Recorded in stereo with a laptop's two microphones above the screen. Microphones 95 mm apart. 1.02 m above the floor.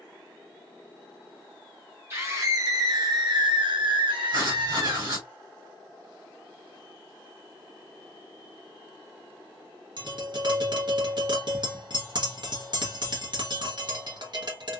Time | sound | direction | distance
2.1 | a scream | 25° right (ahead or behind) | 1.1 m
4.3 | writing | 50° right (ahead or behind) | 1.8 m
10.0 | tapping | 55° right (ahead or behind) | 0.7 m